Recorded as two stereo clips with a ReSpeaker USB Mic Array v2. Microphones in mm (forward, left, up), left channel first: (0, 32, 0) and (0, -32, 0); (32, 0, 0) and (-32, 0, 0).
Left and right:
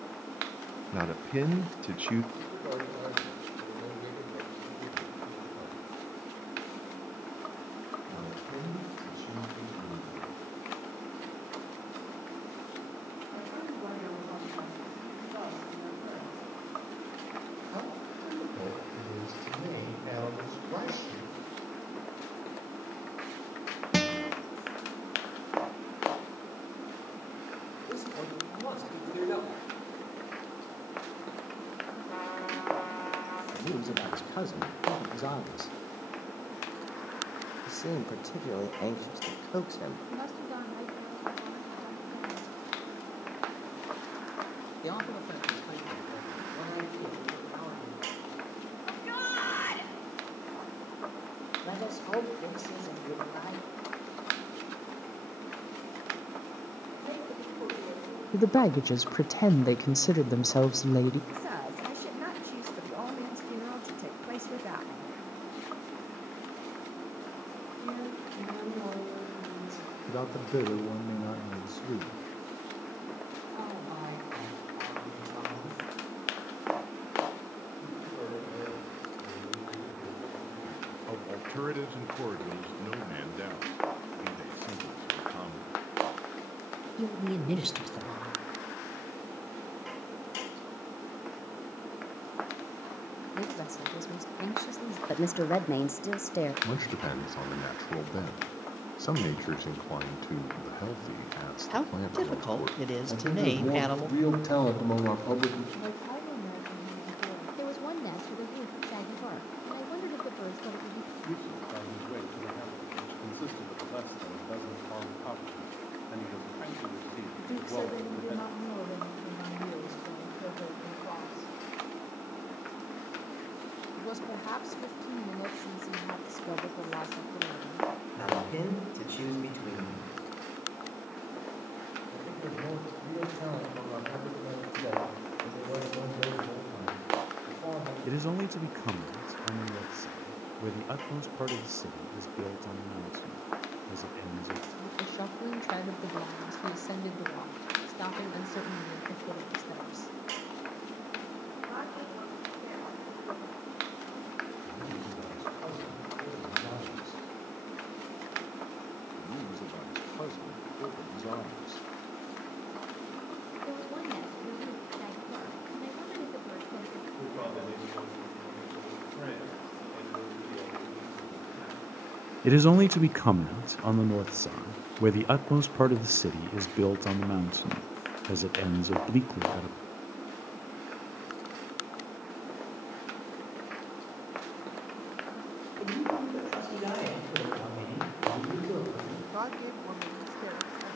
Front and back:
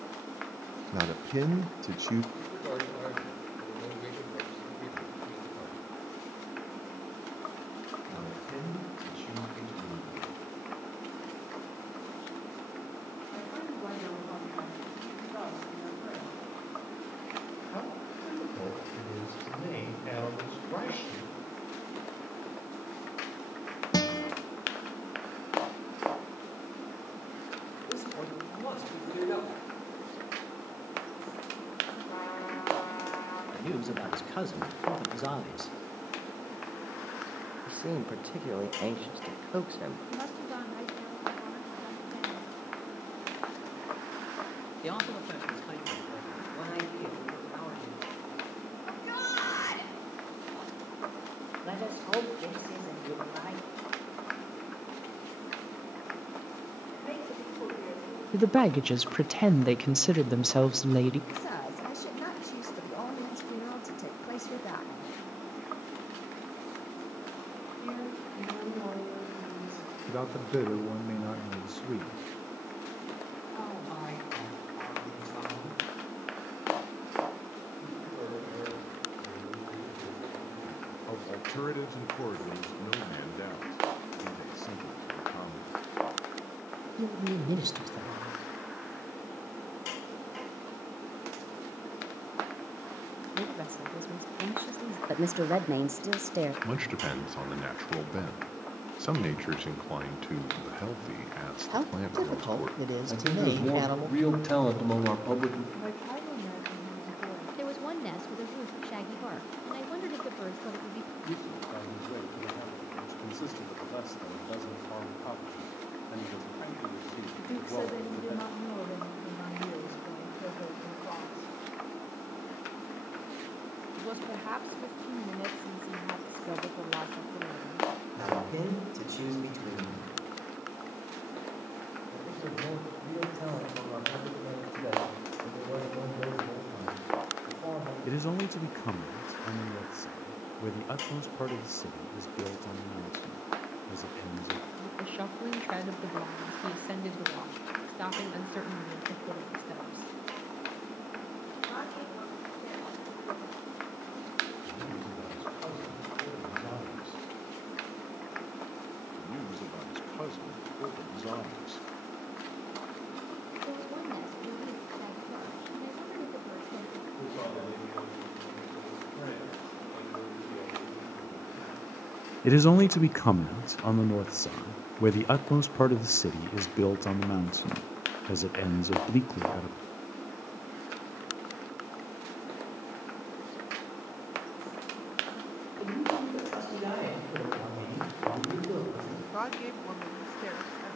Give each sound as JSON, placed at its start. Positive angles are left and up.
{"t": 0.9, "sound": "a man speaking", "azimuth_deg": -160, "distance_m": 0.5}
{"t": 2.3, "sound": "a man speaking", "azimuth_deg": -85, "distance_m": 5.0}
{"t": 8.1, "sound": "a man speaking", "azimuth_deg": -100, "distance_m": 8.5}
{"t": 13.3, "sound": "a woman speaking", "azimuth_deg": -95, "distance_m": 4.0}
{"t": 17.7, "sound": "a man speaking", "azimuth_deg": -60, "distance_m": 7.5}
{"t": 23.9, "sound": "a guitar", "azimuth_deg": -5, "distance_m": 1.1}
{"t": 27.9, "sound": "a man speaking", "azimuth_deg": 35, "distance_m": 7.0}
{"t": 32.1, "sound": "a trumpet", "azimuth_deg": 15, "distance_m": 7.5}
{"t": 33.5, "sound": "a man speaking", "azimuth_deg": 85, "distance_m": 2.5}
{"t": 37.7, "sound": "a man speaking", "azimuth_deg": 115, "distance_m": 1.1}
{"t": 40.1, "sound": "a woman speaking", "azimuth_deg": -110, "distance_m": 3.0}
{"t": 44.8, "sound": "a man speaking", "azimuth_deg": 70, "distance_m": 3.0}
{"t": 46.5, "sound": "a man speaking", "azimuth_deg": -65, "distance_m": 7.0}
{"t": 48.9, "sound": "a shout", "azimuth_deg": 35, "distance_m": 4.0}
{"t": 51.6, "sound": "a man speaking", "azimuth_deg": 120, "distance_m": 4.0}
{"t": 56.9, "sound": "a woman speaking", "azimuth_deg": -75, "distance_m": 6.5}
{"t": 58.3, "sound": "a woman speaking", "azimuth_deg": 100, "distance_m": 0.5}
{"t": 61.3, "sound": "a woman speaking", "azimuth_deg": -35, "distance_m": 1.8}
{"t": 67.8, "sound": "a woman speaking", "azimuth_deg": -125, "distance_m": 8.5}
{"t": 70.1, "sound": "a man speaking", "azimuth_deg": 95, "distance_m": 1.3}
{"t": 73.5, "sound": "a man speaking", "azimuth_deg": -80, "distance_m": 6.0}
{"t": 77.8, "sound": "a man speaking", "azimuth_deg": -165, "distance_m": 8.0}
{"t": 81.1, "sound": "a man speaking", "azimuth_deg": -30, "distance_m": 1.3}
{"t": 87.0, "sound": "a woman speaking", "azimuth_deg": -175, "distance_m": 1.4}
{"t": 93.3, "sound": "a woman speaking", "azimuth_deg": 120, "distance_m": 1.4}
{"t": 95.1, "sound": "a woman speaking", "azimuth_deg": 135, "distance_m": 0.8}
{"t": 96.6, "sound": "a man speaking", "azimuth_deg": 100, "distance_m": 1.3}
{"t": 101.7, "sound": "a man speaking", "azimuth_deg": 175, "distance_m": 1.3}
{"t": 103.1, "sound": "a man speaking", "azimuth_deg": 80, "distance_m": 3.0}
{"t": 105.7, "sound": "a woman speaking", "azimuth_deg": 70, "distance_m": 2.0}
{"t": 107.6, "sound": "a woman speaking", "azimuth_deg": 80, "distance_m": 0.9}
{"t": 111.2, "sound": "a man speaking", "azimuth_deg": 30, "distance_m": 2.5}
{"t": 117.4, "sound": "a woman speaking", "azimuth_deg": 50, "distance_m": 3.5}
{"t": 124.0, "sound": "a woman speaking", "azimuth_deg": 115, "distance_m": 1.0}
{"t": 128.2, "sound": "a man speaking", "azimuth_deg": 150, "distance_m": 5.0}
{"t": 132.1, "sound": "a man speaking", "azimuth_deg": -135, "distance_m": 6.0}
{"t": 138.0, "sound": "a man speaking", "azimuth_deg": -45, "distance_m": 0.6}
{"t": 144.8, "sound": "a woman speaking", "azimuth_deg": 110, "distance_m": 1.9}
{"t": 151.7, "sound": "a woman speaking", "azimuth_deg": -55, "distance_m": 6.0}
{"t": 154.7, "sound": "a man speaking", "azimuth_deg": -110, "distance_m": 8.5}
{"t": 159.2, "sound": "a man speaking", "azimuth_deg": 95, "distance_m": 1.5}
{"t": 163.7, "sound": "a woman speaking", "azimuth_deg": -165, "distance_m": 3.5}
{"t": 167.2, "sound": "a man speaking", "azimuth_deg": -25, "distance_m": 6.5}
{"t": 172.4, "sound": "a man speaking", "azimuth_deg": -45, "distance_m": 0.5}
{"t": 185.8, "sound": "a man speaking", "azimuth_deg": -150, "distance_m": 5.5}
{"t": 189.3, "sound": "a woman speaking", "azimuth_deg": -80, "distance_m": 0.8}